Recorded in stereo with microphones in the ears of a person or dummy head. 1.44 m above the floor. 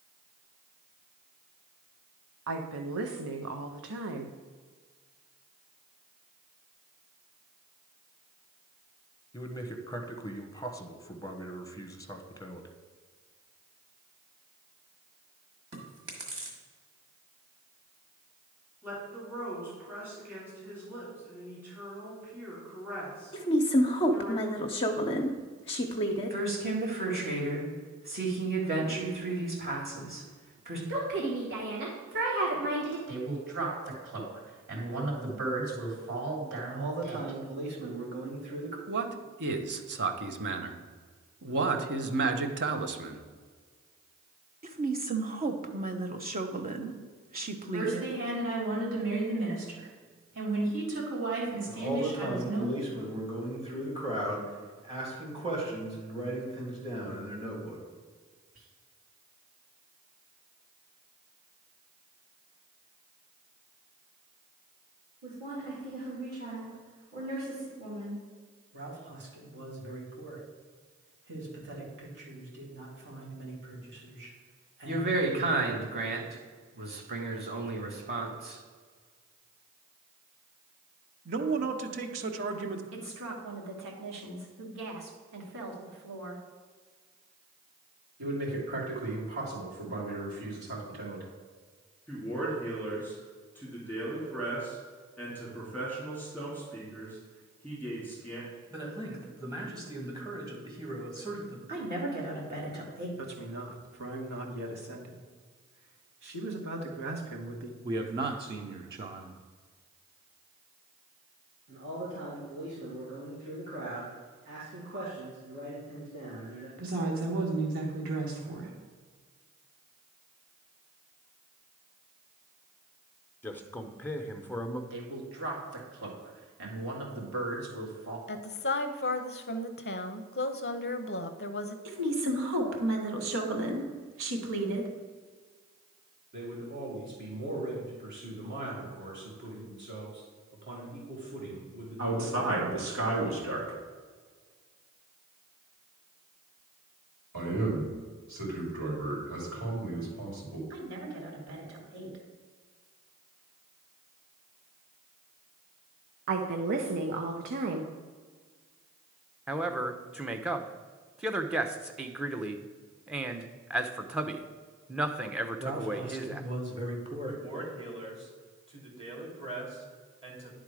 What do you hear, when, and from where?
2.5 s a woman speaking: 90° right, 0.5 m
9.3 s a man speaking: 15° left (ahead or behind), 1.1 m
15.7 s chewing: 35° right (ahead or behind), 1.4 m
18.8 s a woman speaking: 10° right (ahead or behind), 3 m
23.3 s a woman speaking: 35° left (ahead or behind), 0.6 m
26.3 s a woman speaking: 45° right (ahead or behind), 2 m
30.9 s a woman speaking: 65° right (ahead or behind), 1.2 m
33.1 s a man speaking: 70° right (ahead or behind), 3 m
36.6 s a man speaking: 55° right (ahead or behind), 1.9 m
38.9 s a man speaking: 55° right (ahead or behind), 0.8 m
44.6 s a woman speaking: 30° right (ahead or behind), 0.9 m
47.7 s a woman speaking: 65° right (ahead or behind), 3.5 m
51.6 s a man speaking: 20° right (ahead or behind), 2.5 m
58.5 s whispering: 85° right, 2.5 m
65.2 s a woman speaking: 35° right (ahead or behind), 3 m
68.7 s a man speaking: 55° right (ahead or behind), 2.5 m
74.8 s a man speaking: 45° right (ahead or behind), 1.5 m
81.2 s a man speaking: 45° right (ahead or behind), 0.9 m
82.9 s a woman speaking: 80° right, 1.7 m
88.2 s a man speaking: 80° right, 2 m
92.1 s a man speaking: 10° right (ahead or behind), 3.5 m
98.7 s a man speaking: 15° right (ahead or behind), 2.5 m
101.7 s a woman speaking: 40° right (ahead or behind), 2.5 m
103.2 s a man speaking: 75° right (ahead or behind), 1.4 m
107.8 s a man speaking: 30° right (ahead or behind), 0.7 m
111.7 s a man speaking: 55° right (ahead or behind), 2 m
116.8 s a woman speaking: 55° right (ahead or behind), 1.2 m
123.4 s a man speaking: 10° left (ahead or behind), 0.7 m
124.9 s a man speaking: 85° right, 2 m
128.3 s a woman speaking: 50° left (ahead or behind), 0.5 m
131.8 s a woman speaking: 75° right (ahead or behind), 1.1 m
136.3 s a man speaking: 40° right (ahead or behind), 1.9 m
142.0 s a man speaking: 80° right, 2.5 m
147.3 s a man speaking: 65° right (ahead or behind), 3.5 m
150.7 s a woman speaking: 70° right (ahead or behind), 2.5 m
156.3 s a woman speaking: 50° right (ahead or behind), 0.5 m
159.5 s a man speaking: 10° right (ahead or behind), 0.7 m
165.6 s a man speaking: 25° right (ahead or behind), 1.7 m
167.3 s a man speaking: 20° right (ahead or behind), 3 m